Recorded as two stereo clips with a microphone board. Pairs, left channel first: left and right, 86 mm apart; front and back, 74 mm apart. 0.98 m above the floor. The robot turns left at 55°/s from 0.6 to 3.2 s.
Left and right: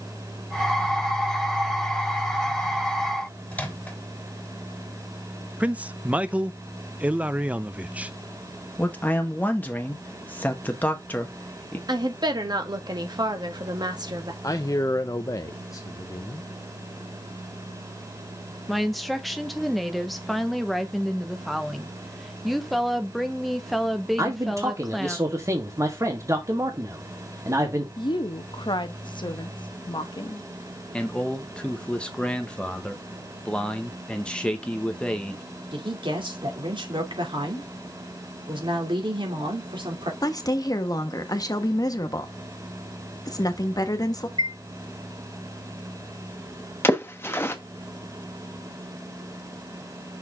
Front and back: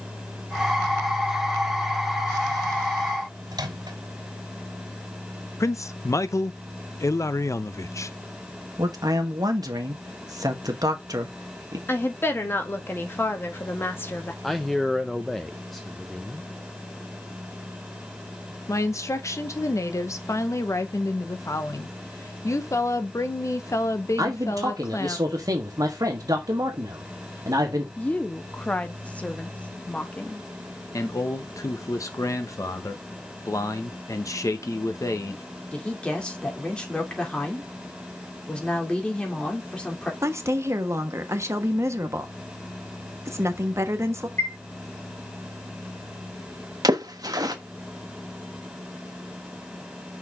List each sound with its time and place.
3.5 s a microwave: 160° left, 2.5 m
5.6 s a man speaking: 25° right, 0.6 m
8.8 s a man speaking: 160° left, 1.3 m
11.9 s a woman speaking: 60° right, 1.4 m
14.4 s a man speaking: 85° left, 0.6 m
18.7 s a woman speaking: straight ahead, 1.0 m
24.2 s a man speaking: 145° right, 1.5 m
28.0 s a woman speaking: 70° left, 1.1 m
30.9 s a man speaking: 15° left, 1.2 m
35.7 s a woman speaking: 75° right, 2.5 m
40.2 s a woman speaking: 130° left, 1.1 m
44.4 s a chime: 55° right, 3 m
46.8 s a splash: 150° left, 1.0 m